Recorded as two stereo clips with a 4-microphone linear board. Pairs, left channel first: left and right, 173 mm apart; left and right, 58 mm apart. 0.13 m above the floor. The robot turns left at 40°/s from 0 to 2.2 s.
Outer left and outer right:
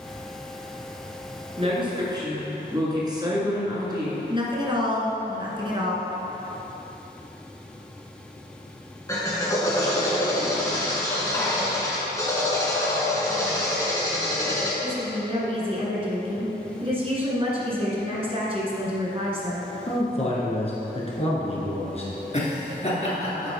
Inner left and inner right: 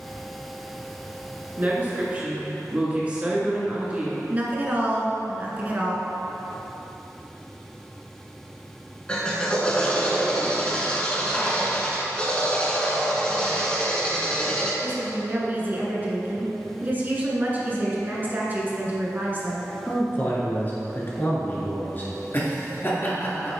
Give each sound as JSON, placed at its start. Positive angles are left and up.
{"t": 1.6, "sound": "a woman speaking", "side_deg": -35, "distance_m": 1.7}
{"t": 4.3, "sound": "a woman speaking", "side_deg": -30, "distance_m": 1.3}
{"t": 9.1, "sound": "a drill", "side_deg": 20, "distance_m": 1.3}
{"t": 14.8, "sound": "a woman speaking", "side_deg": -35, "distance_m": 1.2}
{"t": 19.9, "sound": "a man speaking", "side_deg": 35, "distance_m": 1.5}
{"t": 22.3, "sound": "laughter", "side_deg": 40, "distance_m": 1.9}